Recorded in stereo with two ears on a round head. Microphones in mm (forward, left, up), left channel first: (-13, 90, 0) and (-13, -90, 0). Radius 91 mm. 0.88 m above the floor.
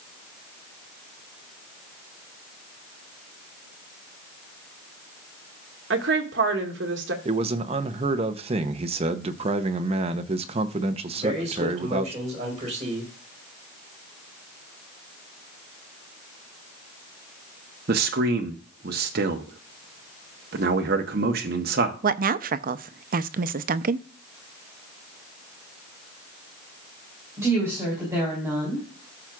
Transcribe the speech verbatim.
I crave pardon for this step. It was an unheard of thing, he said, depriving a man of his confidential secretary without emotions unperceived. The scream was stilled, but now we heard a commotion inside. What now, Freckles? Asked Missus Duncan. Do you assert that there are none?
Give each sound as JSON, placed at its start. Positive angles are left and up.
{"t": 5.9, "sound": "a woman speaking", "side_deg": -60, "distance_m": 1.7}
{"t": 7.2, "sound": "a man speaking", "side_deg": -30, "distance_m": 0.6}
{"t": 11.2, "sound": "a man speaking", "side_deg": -35, "distance_m": 4.0}
{"t": 17.9, "sound": "a man speaking", "side_deg": -50, "distance_m": 0.9}
{"t": 22.0, "sound": "a woman speaking", "side_deg": -45, "distance_m": 0.5}
{"t": 27.4, "sound": "a woman speaking", "side_deg": -15, "distance_m": 3.5}